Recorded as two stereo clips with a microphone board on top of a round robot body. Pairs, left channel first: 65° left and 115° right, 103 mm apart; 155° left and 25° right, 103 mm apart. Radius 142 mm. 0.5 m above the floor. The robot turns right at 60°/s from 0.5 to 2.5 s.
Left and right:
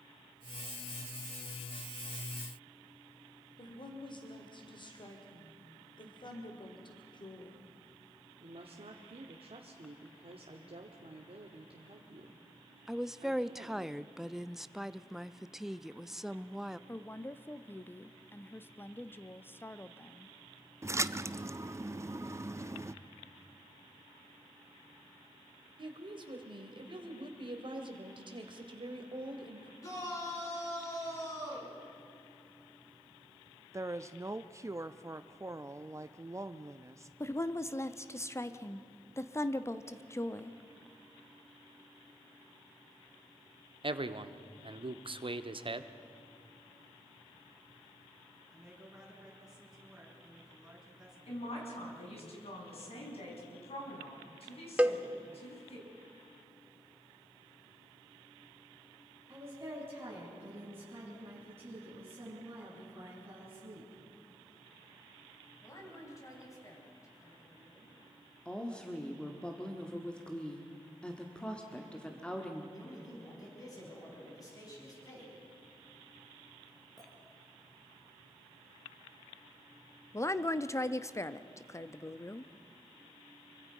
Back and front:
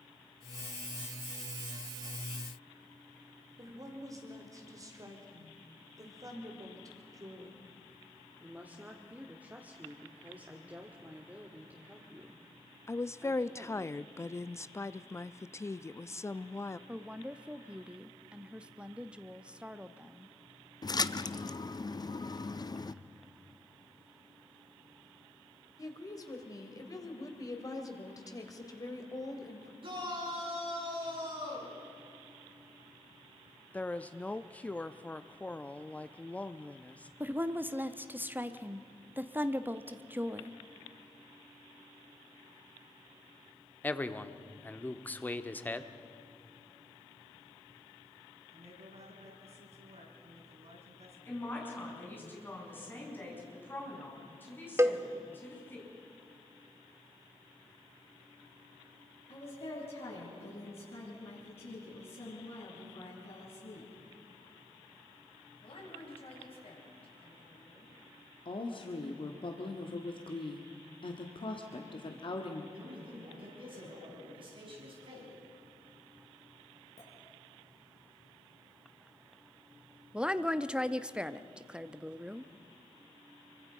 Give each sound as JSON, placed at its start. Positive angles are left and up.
{"t": 3.6, "sound": "a woman speaking", "azimuth_deg": 30, "distance_m": 2.5}
{"t": 8.4, "sound": "a woman speaking", "azimuth_deg": -100, "distance_m": 1.5}
{"t": 12.9, "sound": "a woman speaking", "azimuth_deg": 165, "distance_m": 0.7}
{"t": 16.9, "sound": "a woman speaking", "azimuth_deg": 40, "distance_m": 0.9}
{"t": 20.8, "sound": "a splash", "azimuth_deg": -165, "distance_m": 0.7}
{"t": 25.8, "sound": "a woman speaking", "azimuth_deg": -150, "distance_m": 2.5}
{"t": 29.8, "sound": "a shout", "azimuth_deg": 10, "distance_m": 8.5}
{"t": 33.7, "sound": "a woman speaking", "azimuth_deg": -140, "distance_m": 0.7}
{"t": 37.2, "sound": "a woman speaking", "azimuth_deg": 30, "distance_m": 1.1}
{"t": 43.8, "sound": "a man speaking", "azimuth_deg": -130, "distance_m": 1.3}
{"t": 48.5, "sound": "a woman speaking", "azimuth_deg": -30, "distance_m": 6.0}
{"t": 51.3, "sound": "a man speaking", "azimuth_deg": 85, "distance_m": 5.5}
{"t": 54.8, "sound": "a cowbell", "azimuth_deg": -50, "distance_m": 1.2}
{"t": 59.3, "sound": "a woman speaking", "azimuth_deg": 180, "distance_m": 5.5}
{"t": 65.6, "sound": "a woman speaking", "azimuth_deg": 125, "distance_m": 5.0}
{"t": 68.5, "sound": "a woman speaking", "azimuth_deg": 145, "distance_m": 1.7}
{"t": 72.7, "sound": "a man speaking", "azimuth_deg": 15, "distance_m": 5.5}
{"t": 77.0, "sound": "a clink", "azimuth_deg": 155, "distance_m": 5.0}
{"t": 80.1, "sound": "a woman speaking", "azimuth_deg": 50, "distance_m": 0.9}